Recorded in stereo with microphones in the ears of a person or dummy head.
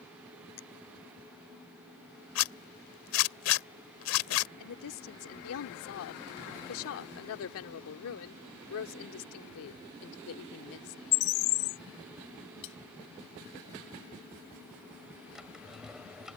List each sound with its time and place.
0.6 s a finger snap: 80° left
2.4 s a zipper: 80° left
4.6 s a woman speaking: 80° left
11.1 s a bird: 65° left (ahead or behind)
12.6 s cutlery clinking: 65° left (ahead or behind)
15.3 s a drawer: centre (ahead or behind)